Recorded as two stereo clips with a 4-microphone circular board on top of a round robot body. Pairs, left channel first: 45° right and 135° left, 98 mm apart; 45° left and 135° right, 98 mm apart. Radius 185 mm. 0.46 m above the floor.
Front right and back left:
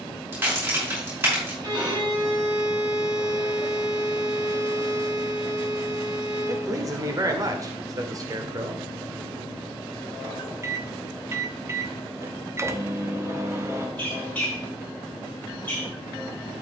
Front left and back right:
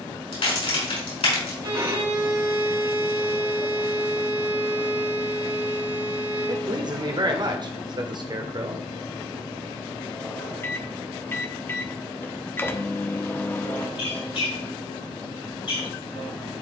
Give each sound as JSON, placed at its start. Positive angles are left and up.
{"t": 0.3, "sound": "a crack", "azimuth_deg": 65, "distance_m": 6.0}
{"t": 1.6, "sound": "a violin", "azimuth_deg": 180, "distance_m": 3.0}
{"t": 6.5, "sound": "a man speaking", "azimuth_deg": -175, "distance_m": 1.8}
{"t": 10.6, "sound": "a microwave", "azimuth_deg": 95, "distance_m": 1.2}
{"t": 14.0, "sound": "a squeak", "azimuth_deg": 30, "distance_m": 5.0}